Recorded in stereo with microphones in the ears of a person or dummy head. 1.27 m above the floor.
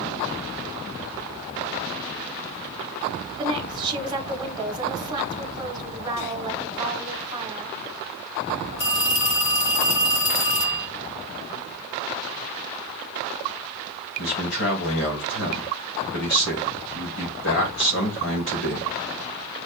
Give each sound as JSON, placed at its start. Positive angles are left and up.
{"t": 3.4, "sound": "a woman speaking", "side_deg": -25, "distance_m": 1.0}
{"t": 8.8, "sound": "a phone ringing", "side_deg": 60, "distance_m": 2.0}
{"t": 14.2, "sound": "a man speaking", "side_deg": 55, "distance_m": 2.0}